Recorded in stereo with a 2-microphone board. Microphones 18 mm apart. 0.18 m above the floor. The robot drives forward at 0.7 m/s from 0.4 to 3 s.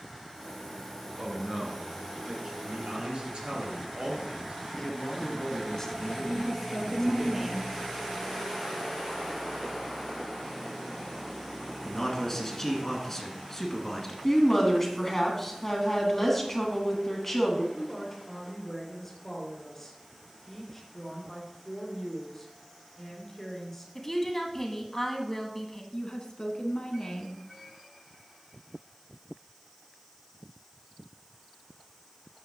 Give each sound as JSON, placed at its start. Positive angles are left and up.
{"t": 1.2, "sound": "a man speaking", "side_deg": -25, "distance_m": 3.0}
{"t": 2.6, "sound": "a man speaking", "side_deg": -65, "distance_m": 3.0}
{"t": 4.7, "sound": "a man speaking", "side_deg": 25, "distance_m": 1.5}
{"t": 6.2, "sound": "a woman speaking", "side_deg": -15, "distance_m": 1.9}
{"t": 11.8, "sound": "a man speaking", "side_deg": 15, "distance_m": 2.0}
{"t": 14.2, "sound": "a woman speaking", "side_deg": 10, "distance_m": 1.7}
{"t": 17.7, "sound": "a woman speaking", "side_deg": 15, "distance_m": 3.0}
{"t": 23.9, "sound": "a woman speaking", "side_deg": 20, "distance_m": 1.4}
{"t": 25.9, "sound": "a woman speaking", "side_deg": 45, "distance_m": 1.5}